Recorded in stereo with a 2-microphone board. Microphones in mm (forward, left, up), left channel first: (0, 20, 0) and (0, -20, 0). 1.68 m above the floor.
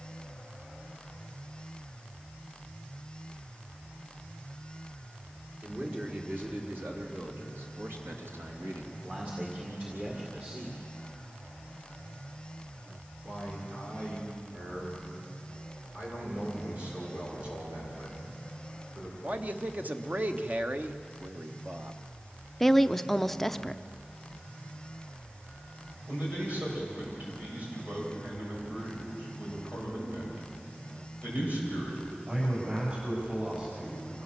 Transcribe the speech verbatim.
In winter, he visited his other villages or spent his time reading. Last, they came to the edge of the sea. Why, I, er, I don't know him so well as all that, but... but why do you think it's a brig, Harry? queried Bob. Bailey was almost desperate. On the day subsequent to the East Club annual verbiage, when the Parliament met, the new spirit... I am a master of philosophy.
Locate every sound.
5.6 s a man speaking: 45° right (ahead or behind), 4 m; by 8.9 s 80° right, 2.5 m
9.0 s a man speaking: 35° right (ahead or behind), 2.0 m
13.2 s a man speaking: 30° right (ahead or behind), 7 m
19.2 s a man speaking: 40° right (ahead or behind), 1.0 m
22.6 s a woman speaking: 5° left (ahead or behind), 0.6 m
26.1 s a man speaking: 40° right (ahead or behind), 7 m
32.3 s a man speaking: 40° right (ahead or behind), 9 m